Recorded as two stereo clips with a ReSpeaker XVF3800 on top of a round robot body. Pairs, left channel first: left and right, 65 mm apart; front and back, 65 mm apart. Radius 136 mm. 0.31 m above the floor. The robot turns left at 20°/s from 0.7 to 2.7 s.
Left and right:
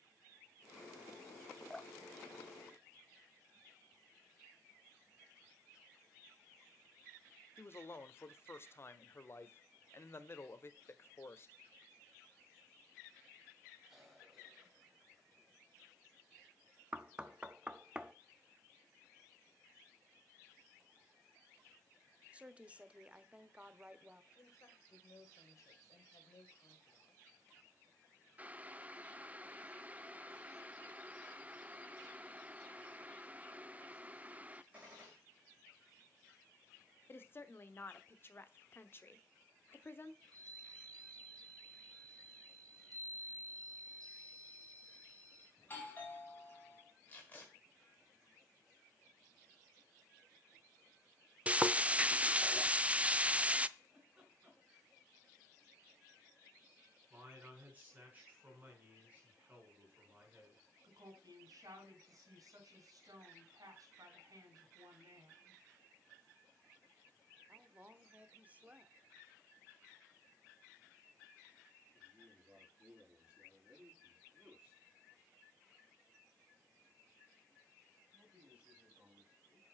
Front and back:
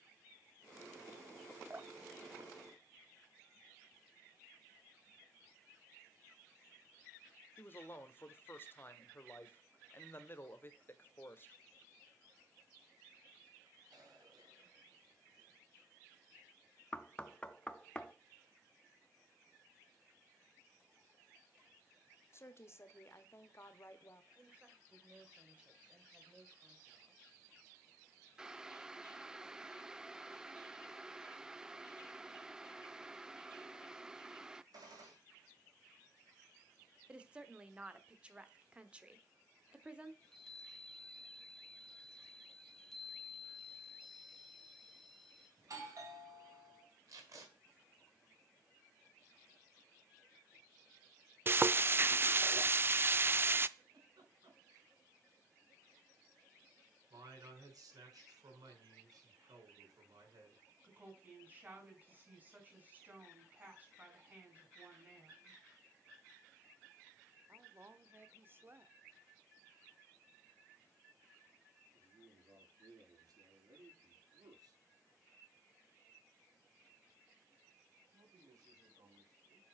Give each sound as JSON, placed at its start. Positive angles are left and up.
{"t": 1.7, "sound": "dripping", "azimuth_deg": 165, "distance_m": 1.0}
{"t": 7.6, "sound": "a man speaking", "azimuth_deg": 50, "distance_m": 1.3}
{"t": 13.9, "sound": "a cough", "azimuth_deg": -175, "distance_m": 5.5}
{"t": 16.9, "sound": "knocking", "azimuth_deg": -45, "distance_m": 1.0}
{"t": 22.3, "sound": "a woman speaking", "azimuth_deg": -25, "distance_m": 1.2}
{"t": 24.3, "sound": "a woman speaking", "azimuth_deg": 110, "distance_m": 2.5}
{"t": 28.4, "sound": "boiling", "azimuth_deg": -115, "distance_m": 0.6}
{"t": 34.7, "sound": "a gunshot", "azimuth_deg": -160, "distance_m": 6.0}
{"t": 37.1, "sound": "a woman speaking", "azimuth_deg": 115, "distance_m": 1.3}
{"t": 40.2, "sound": "a chime", "azimuth_deg": -85, "distance_m": 4.0}
{"t": 45.6, "sound": "a doorbell", "azimuth_deg": 150, "distance_m": 4.0}
{"t": 47.1, "sound": "tape being pulled", "azimuth_deg": 150, "distance_m": 4.5}
{"t": 51.5, "sound": "frying", "azimuth_deg": -150, "distance_m": 0.6}
{"t": 53.8, "sound": "a giggle", "azimuth_deg": -170, "distance_m": 5.5}
{"t": 57.1, "sound": "a man speaking", "azimuth_deg": -160, "distance_m": 5.5}
{"t": 60.8, "sound": "a woman speaking", "azimuth_deg": -115, "distance_m": 4.5}
{"t": 67.5, "sound": "a woman speaking", "azimuth_deg": -145, "distance_m": 1.3}
{"t": 71.9, "sound": "a man speaking", "azimuth_deg": -165, "distance_m": 5.5}
{"t": 78.1, "sound": "a man speaking", "azimuth_deg": -165, "distance_m": 3.5}